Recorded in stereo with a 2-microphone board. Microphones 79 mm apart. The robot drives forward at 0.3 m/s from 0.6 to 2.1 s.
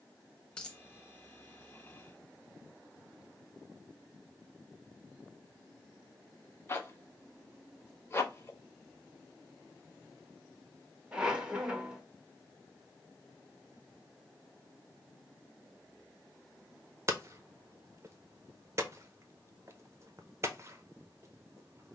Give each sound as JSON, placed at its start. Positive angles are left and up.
{"t": 0.6, "sound": "a dropped coin", "side_deg": 10, "distance_m": 0.7}
{"t": 6.7, "sound": "a zipper", "side_deg": 30, "distance_m": 0.7}
{"t": 11.1, "sound": "a squeak", "side_deg": -15, "distance_m": 1.0}
{"t": 17.1, "sound": "hammering", "side_deg": -35, "distance_m": 0.6}